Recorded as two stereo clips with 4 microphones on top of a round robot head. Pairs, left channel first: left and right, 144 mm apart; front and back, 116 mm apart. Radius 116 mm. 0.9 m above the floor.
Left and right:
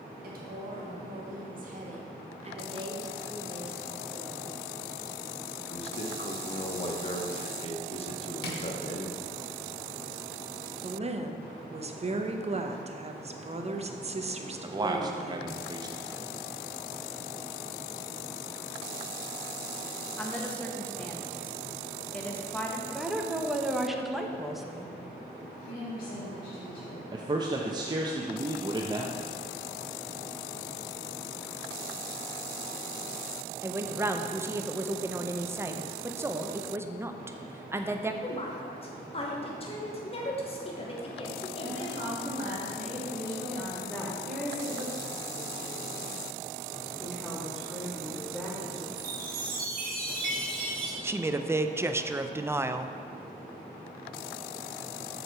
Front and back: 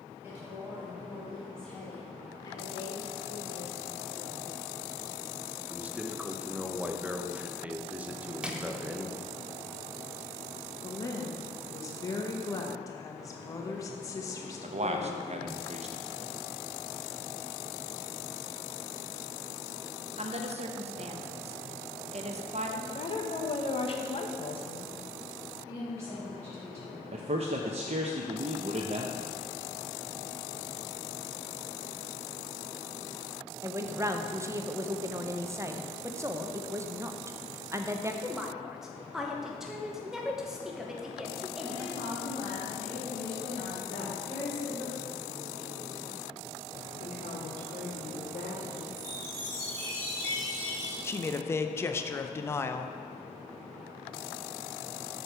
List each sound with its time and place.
0.2 s a woman speaking: 100° right, 3 m; by 4.5 s 10° left, 2 m
5.7 s a man speaking: 110° left, 1.0 m
8.4 s crushing: 100° left, 0.8 m
10.8 s a woman speaking: 55° right, 0.9 m
14.6 s a man speaking: 155° right, 0.7 m
20.2 s a woman speaking: 170° left, 0.8 m
22.9 s a woman speaking: straight ahead, 1.2 m
25.6 s a woman speaking: 120° left, 3.5 m
27.1 s a man speaking: 150° right, 0.5 m
33.6 s a woman speaking: 145° right, 0.6 m
38.2 s a woman speaking: 100° left, 1.1 m
41.6 s a woman speaking: 60° right, 3 m
43.9 s a woman speaking: straight ahead, 1.8 m
49.0 s a chime: 70° right, 2 m
51.0 s a man speaking: 35° right, 0.5 m